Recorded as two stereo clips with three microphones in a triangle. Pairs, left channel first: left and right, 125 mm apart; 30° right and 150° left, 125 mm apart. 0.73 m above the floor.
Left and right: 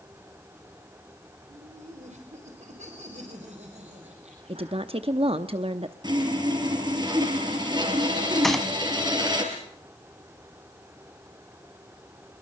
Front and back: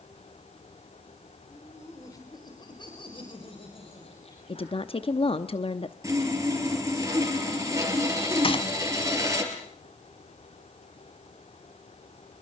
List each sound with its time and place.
1.5 s laughter: 105° right, 3 m; by 5.3 s 60° right, 6.5 m
4.5 s a woman speaking: 60° right, 0.9 m
6.0 s sawing: 145° right, 4.5 m
8.4 s a gunshot: 5° left, 0.9 m